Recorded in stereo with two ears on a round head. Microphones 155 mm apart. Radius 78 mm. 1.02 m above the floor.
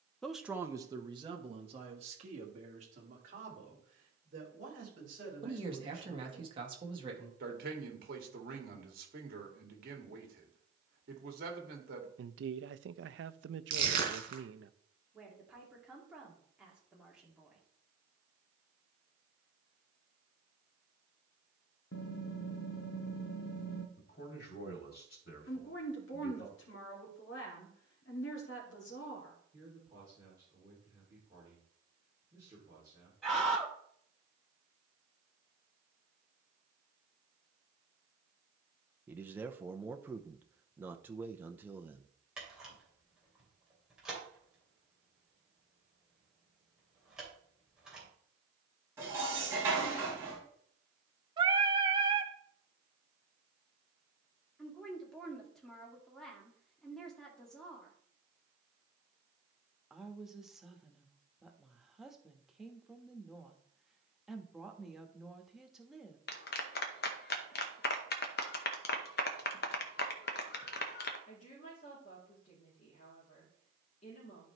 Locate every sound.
0.2 s a man speaking: 5° left (ahead or behind), 0.6 m; by 6.4 s 45° right (ahead or behind), 4 m
5.4 s a man speaking: 30° right (ahead or behind), 1.7 m
7.4 s a man speaking: 50° right (ahead or behind), 1.9 m
12.2 s a man speaking: 65° right (ahead or behind), 0.5 m
13.7 s crushing: 50° right (ahead or behind), 3.5 m
15.1 s a woman speaking: 5° right (ahead or behind), 2 m
21.9 s typing on a keyboard: 60° left (ahead or behind), 0.9 m
24.0 s a man speaking: 60° left (ahead or behind), 2.5 m
25.5 s a woman speaking: 70° left (ahead or behind), 2.5 m
29.5 s a man speaking: 20° right (ahead or behind), 2.5 m
33.2 s a scream: centre (ahead or behind), 0.8 m
39.1 s a man speaking: 10° right (ahead or behind), 0.6 m
42.4 s a camera shutter: 5° right (ahead or behind), 2.5 m
49.0 s dishes clattering: 15° right (ahead or behind), 5 m
51.4 s singing: 25° right (ahead or behind), 0.7 m
54.6 s a woman speaking: 5° left (ahead or behind), 1.8 m
59.9 s a woman speaking: centre (ahead or behind), 1.1 m
66.3 s a clap: 55° left (ahead or behind), 0.9 m
71.3 s a woman speaking: 40° left (ahead or behind), 2.5 m